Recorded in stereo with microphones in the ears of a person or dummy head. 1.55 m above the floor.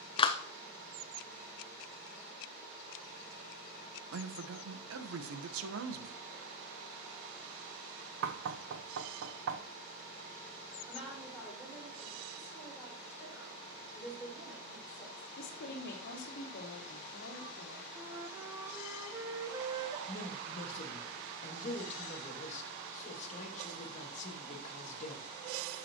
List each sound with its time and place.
0.2 s a clap: 25° left (ahead or behind), 0.6 m
4.1 s a man speaking: 80° right, 1.1 m
8.2 s knocking: 70° right (ahead or behind), 0.7 m
10.9 s a woman speaking: centre (ahead or behind), 5.5 m
15.4 s a woman speaking: 55° left (ahead or behind), 1.7 m
17.9 s a flute: 15° right (ahead or behind), 0.9 m
20.1 s a woman speaking: 40° left (ahead or behind), 2 m